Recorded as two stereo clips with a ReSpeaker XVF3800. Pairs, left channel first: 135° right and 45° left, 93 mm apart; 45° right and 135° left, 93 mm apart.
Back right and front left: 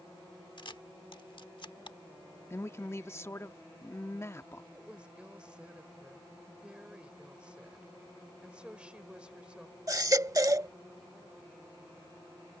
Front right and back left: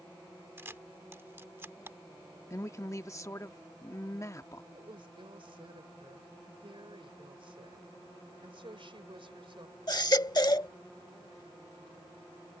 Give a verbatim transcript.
And we can leave a sort of map. It was ill said of her, very ill said, and so she was herself.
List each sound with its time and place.
0.6 s a camera shutter: 160° right
2.5 s a woman speaking: 90° right
4.7 s a woman speaking: 125° left
9.9 s a baby crying: 5° right